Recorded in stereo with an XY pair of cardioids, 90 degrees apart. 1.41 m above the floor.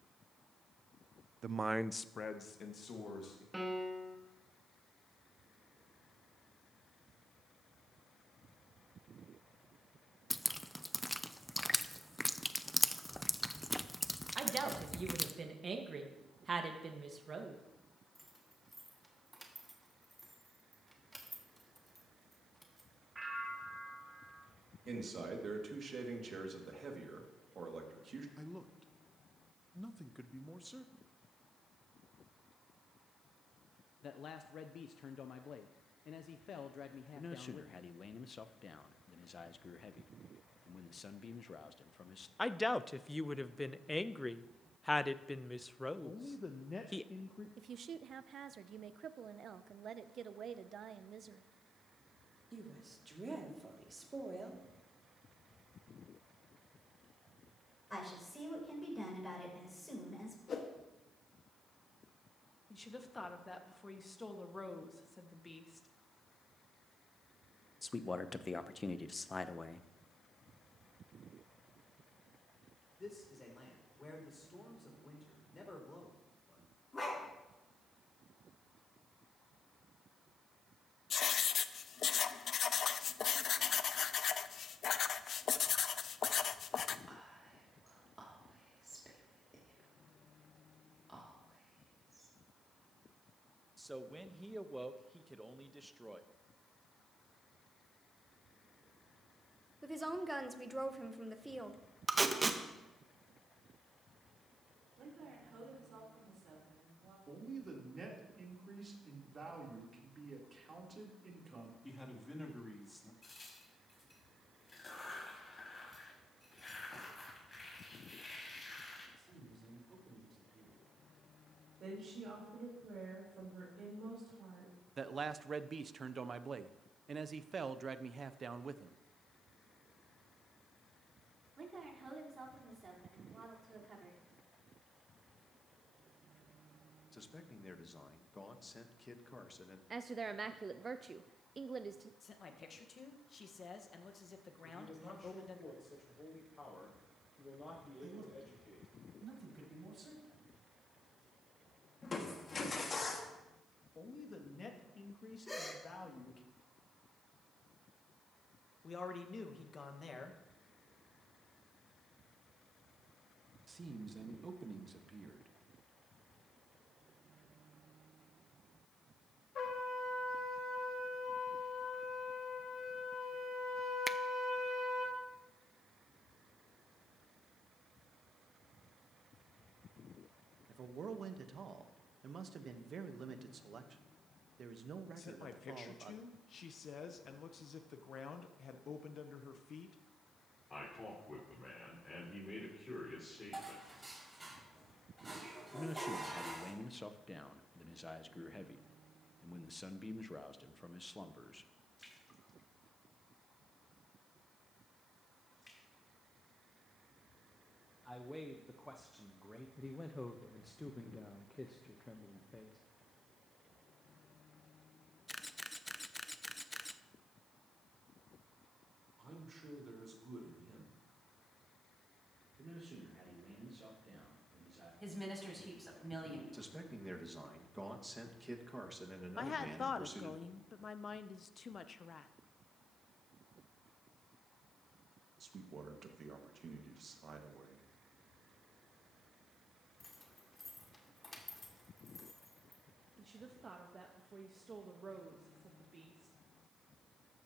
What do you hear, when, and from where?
1.4 s a man speaking: 60° right, 0.6 m; by 3.4 s 65° left, 2.5 m
3.5 s a piano: 10° right, 1.5 m
10.3 s dripping: 5° left, 0.6 m
14.3 s a woman speaking: 45° right, 1.6 m
18.1 s keys jangling: 5° right, 2 m
23.1 s a bell: 20° right, 1.7 m
24.9 s a man speaking: 55° right, 2.5 m
28.4 s a man speaking: 5° left, 0.9 m
34.0 s a man speaking: 65° left, 0.7 m
37.1 s a man speaking: 50° left, 0.8 m
42.4 s a woman speaking: 15° left, 0.6 m
46.0 s a man speaking: 35° left, 0.9 m
47.6 s a woman speaking: 65° right, 0.6 m
52.5 s a woman speaking: 30° right, 2.5 m
57.9 s a woman speaking: 5° left, 7 m
60.5 s a whoosh: 55° left, 1.8 m
62.7 s a woman speaking: 25° left, 1.8 m
67.8 s a man speaking: 30° left, 0.9 m
73.0 s a man speaking: 30° left, 6 m
76.9 s a dog barking: 30° left, 7.5 m
81.1 s writing: 60° left, 0.6 m
87.1 s whispering: 15° right, 3 m
93.8 s a man speaking: 10° right, 1.1 m
99.8 s a woman speaking: 10° right, 1.4 m
102.1 s tape being pulled: 25° right, 1.2 m
105.0 s a woman speaking: 65° right, 4 m
107.3 s a man speaking: 40° right, 3.5 m
111.8 s a man speaking: 10° left, 3 m
113.2 s a crack: 30° left, 5.5 m
119.2 s a man speaking: 40° right, 4.5 m
121.8 s a woman speaking: 65° right, 4.5 m
125.0 s a man speaking: 45° right, 0.7 m
131.6 s a woman speaking: 45° right, 4.5 m
137.1 s a man speaking: 25° left, 1.4 m
139.9 s a woman speaking: 35° right, 0.5 m
142.2 s a man speaking: 50° left, 1.5 m
144.6 s a man speaking: 35° left, 7 m
148.0 s a man speaking: 55° right, 6.5 m
152.0 s crushing: 45° left, 2 m
153.9 s a man speaking: 45° left, 2.5 m
155.5 s a gasp: 15° left, 2.5 m
158.8 s a man speaking: 45° left, 1.7 m
163.7 s a man speaking: 35° right, 1.6 m
169.6 s a trumpet: 70° left, 2.5 m
174.1 s a finger snap: 5° left, 0.7 m
180.7 s a man speaking: 55° right, 1.2 m
185.2 s a man speaking: 60° left, 1.0 m
190.7 s a man speaking: 30° left, 5 m
193.5 s dishes clattering: 20° right, 6 m
195.7 s a man speaking: 15° left, 1.0 m
202.0 s a splash: 10° left, 3 m
208.1 s a man speaking: 5° left, 1.0 m
209.8 s a man speaking: 20° left, 1.0 m
215.3 s a camera shutter: 10° left, 0.6 m
219.2 s a man speaking: 45° right, 4.5 m
222.6 s a man speaking: 40° right, 5 m
225.0 s a woman speaking: 5° right, 7 m
226.5 s a man speaking: 10° right, 1.9 m
229.4 s a woman speaking: 45° left, 0.7 m
235.4 s a man speaking: 55° right, 2.0 m
240.0 s keys jangling: 25° left, 2.5 m
243.2 s a woman speaking: 40° right, 1.3 m